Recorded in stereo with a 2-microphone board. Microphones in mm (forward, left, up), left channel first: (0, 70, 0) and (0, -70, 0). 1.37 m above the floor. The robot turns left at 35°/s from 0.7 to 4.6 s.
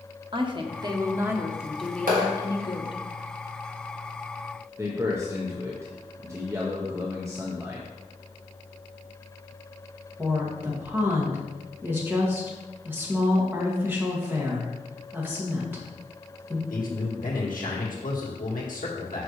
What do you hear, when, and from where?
0.3 s a woman speaking: 145° right, 0.9 m; by 3.0 s 135° left, 0.9 m
2.1 s a clap: 85° right, 2 m
4.8 s a man speaking: 20° right (ahead or behind), 0.9 m
10.2 s a woman speaking: 15° right (ahead or behind), 2 m
16.7 s a man speaking: 85° left, 1.9 m